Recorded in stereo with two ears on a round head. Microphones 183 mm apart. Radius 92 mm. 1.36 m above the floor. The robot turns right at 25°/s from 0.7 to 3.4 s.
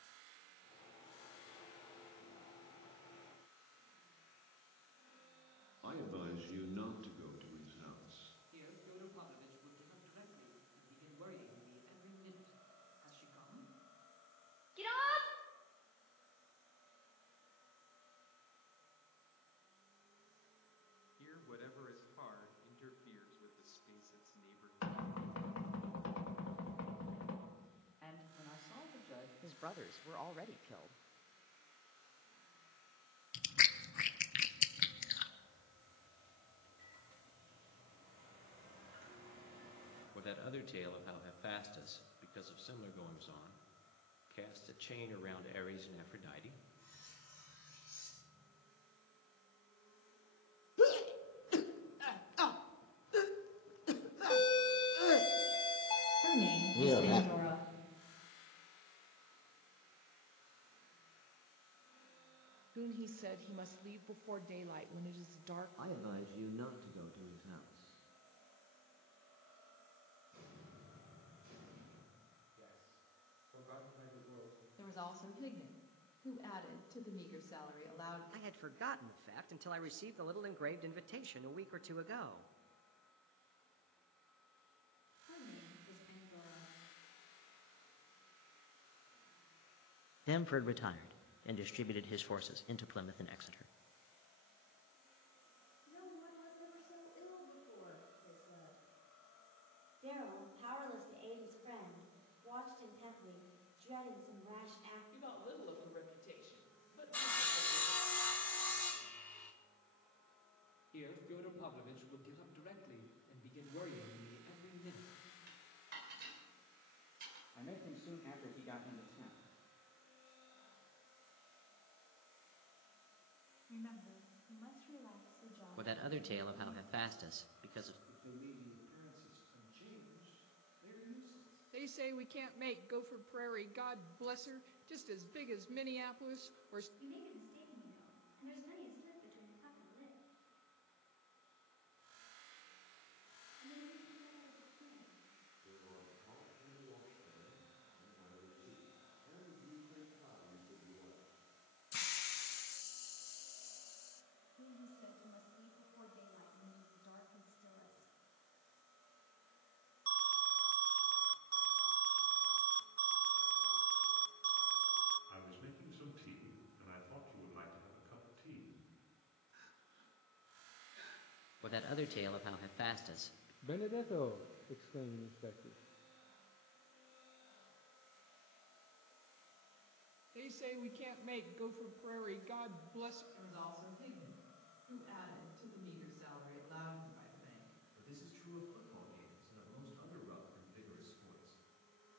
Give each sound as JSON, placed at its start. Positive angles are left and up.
{"t": 5.8, "sound": "a man speaking", "side_deg": -65, "distance_m": 2.5}
{"t": 8.5, "sound": "a man speaking", "side_deg": -80, "distance_m": 2.5}
{"t": 14.8, "sound": "a shout", "side_deg": -5, "distance_m": 1.2}
{"t": 21.2, "sound": "a man speaking", "side_deg": 70, "distance_m": 1.8}
{"t": 24.8, "sound": "knocking", "side_deg": 65, "distance_m": 2.0}
{"t": 28.0, "sound": "a man speaking", "side_deg": 0, "distance_m": 3.5}
{"t": 29.4, "sound": "a woman speaking", "side_deg": -5, "distance_m": 0.6}
{"t": 33.3, "sound": "chewing", "side_deg": 40, "distance_m": 0.6}
{"t": 35.4, "sound": "a microwave", "side_deg": -50, "distance_m": 7.0}
{"t": 40.1, "sound": "a man speaking", "side_deg": 60, "distance_m": 1.2}
{"t": 46.8, "sound": "cutlery clinking", "side_deg": 10, "distance_m": 6.0}
{"t": 50.8, "sound": "a shout", "side_deg": 70, "distance_m": 0.9}
{"t": 54.3, "sound": "a doorbell", "side_deg": 25, "distance_m": 0.7}
{"t": 56.2, "sound": "a woman speaking", "side_deg": 35, "distance_m": 1.6}
{"t": 62.8, "sound": "a woman speaking", "side_deg": -45, "distance_m": 0.8}
{"t": 65.8, "sound": "a man speaking", "side_deg": -85, "distance_m": 1.0}
{"t": 70.3, "sound": "an explosion", "side_deg": -45, "distance_m": 8.0}
{"t": 72.6, "sound": "a man speaking", "side_deg": -65, "distance_m": 5.5}
{"t": 74.8, "sound": "a woman speaking", "side_deg": 20, "distance_m": 1.9}
{"t": 78.3, "sound": "a man speaking", "side_deg": -65, "distance_m": 0.6}
{"t": 85.3, "sound": "a woman speaking", "side_deg": 80, "distance_m": 4.0}
{"t": 90.3, "sound": "a man speaking", "side_deg": 65, "distance_m": 0.5}
{"t": 95.9, "sound": "a woman speaking", "side_deg": 55, "distance_m": 4.0}
{"t": 100.0, "sound": "a woman speaking", "side_deg": -30, "distance_m": 4.0}
{"t": 105.1, "sound": "a woman speaking", "side_deg": 40, "distance_m": 4.5}
{"t": 107.1, "sound": "sawing", "side_deg": 10, "distance_m": 1.8}
{"t": 110.9, "sound": "a man speaking", "side_deg": 45, "distance_m": 3.5}
{"t": 115.5, "sound": "dishes clattering", "side_deg": -55, "distance_m": 3.5}
{"t": 117.5, "sound": "a man speaking", "side_deg": 15, "distance_m": 1.7}
{"t": 123.7, "sound": "a woman speaking", "side_deg": 10, "distance_m": 2.5}
{"t": 125.8, "sound": "a man speaking", "side_deg": -65, "distance_m": 0.7}
{"t": 128.1, "sound": "a man speaking", "side_deg": -85, "distance_m": 2.0}
{"t": 131.7, "sound": "a woman speaking", "side_deg": -50, "distance_m": 0.5}
{"t": 137.0, "sound": "a woman speaking", "side_deg": -75, "distance_m": 5.5}
{"t": 143.6, "sound": "a woman speaking", "side_deg": -65, "distance_m": 4.5}
{"t": 145.6, "sound": "a man speaking", "side_deg": -35, "distance_m": 4.5}
{"t": 151.9, "sound": "a hiss", "side_deg": 50, "distance_m": 0.7}
{"t": 154.6, "sound": "a woman speaking", "side_deg": 60, "distance_m": 5.5}
{"t": 160.1, "sound": "an alarm", "side_deg": -50, "distance_m": 0.5}
{"t": 165.3, "sound": "a man speaking", "side_deg": -85, "distance_m": 5.0}
{"t": 169.5, "sound": "crying", "side_deg": -55, "distance_m": 1.9}
{"t": 171.6, "sound": "a man speaking", "side_deg": 60, "distance_m": 0.8}
{"t": 173.6, "sound": "a man speaking", "side_deg": 25, "distance_m": 0.6}
{"t": 180.3, "sound": "a woman speaking", "side_deg": -35, "distance_m": 0.9}
{"t": 183.3, "sound": "a woman speaking", "side_deg": -75, "distance_m": 6.0}
{"t": 188.0, "sound": "a man speaking", "side_deg": -85, "distance_m": 7.5}